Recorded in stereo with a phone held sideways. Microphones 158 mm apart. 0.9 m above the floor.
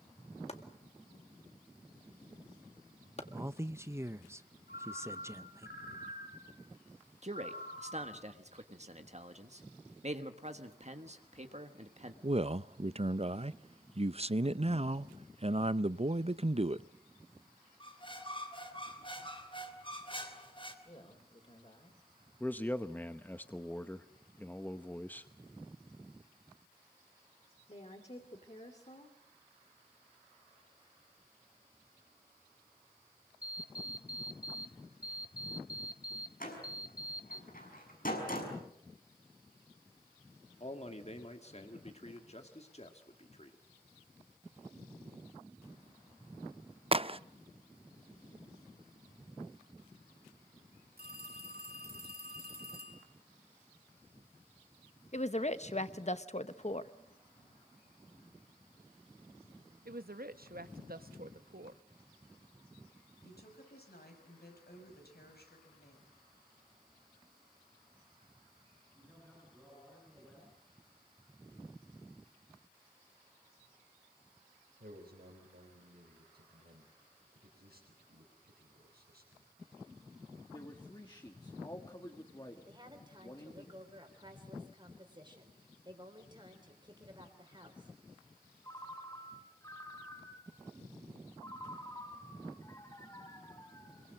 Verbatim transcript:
All these years, she said gently. Curate, astonished at his quickness and intelligence, made him a present of pens, paper, and a pen. Well, returned I, you've seen it now, and I'm the boy that can do it. Well, returned I. Where's the other man? Asked the warder in a low voice. May I take the parasol? All money they might send would be treated just as Jeff's would be treated. It was the rich who acted thus toward the poor. It was the rich who acted thus toward the poor. He took up his knife and bent over the terror-stricken man. You know how to draw water in the well? There was none known near to condemn it. It existed with pitiable system. There were three sheets, all covered with writing. They haven't time One to look over a priceless composition. They've only time to kick it about the house.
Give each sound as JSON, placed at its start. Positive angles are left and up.
{"t": 0.5, "sound": "chopping", "side_deg": 40, "distance_m": 2.0}
{"t": 3.3, "sound": "a man speaking", "side_deg": -15, "distance_m": 0.6}
{"t": 4.7, "sound": "a ringtone", "side_deg": 80, "distance_m": 8.0}
{"t": 7.2, "sound": "a man speaking", "side_deg": -45, "distance_m": 1.5}
{"t": 12.2, "sound": "a man speaking", "side_deg": -40, "distance_m": 0.5}
{"t": 17.8, "sound": "a squeak", "side_deg": 30, "distance_m": 3.0}
{"t": 20.9, "sound": "a man speaking", "side_deg": 35, "distance_m": 4.0}
{"t": 22.4, "sound": "a man speaking", "side_deg": 10, "distance_m": 0.7}
{"t": 27.7, "sound": "a woman speaking", "side_deg": 45, "distance_m": 3.0}
{"t": 33.4, "sound": "an alarm clock", "side_deg": -10, "distance_m": 1.5}
{"t": 36.4, "sound": "a door slam", "side_deg": 65, "distance_m": 6.0}
{"t": 40.6, "sound": "a man speaking", "side_deg": 45, "distance_m": 1.8}
{"t": 46.9, "sound": "a crack", "side_deg": -35, "distance_m": 0.5}
{"t": 51.0, "sound": "a phone ringing", "side_deg": -80, "distance_m": 5.5}
{"t": 55.1, "sound": "a woman speaking", "side_deg": 45, "distance_m": 1.1}
{"t": 59.9, "sound": "a woman speaking", "side_deg": -70, "distance_m": 1.0}
{"t": 63.2, "sound": "a woman speaking", "side_deg": 85, "distance_m": 6.5}
{"t": 68.9, "sound": "a man speaking", "side_deg": 5, "distance_m": 10.0}
{"t": 74.8, "sound": "a man speaking", "side_deg": -75, "distance_m": 4.5}
{"t": 80.5, "sound": "a man speaking", "side_deg": 25, "distance_m": 1.9}
{"t": 82.7, "sound": "a woman speaking", "side_deg": -30, "distance_m": 4.0}
{"t": 88.6, "sound": "a ringtone", "side_deg": 20, "distance_m": 4.5}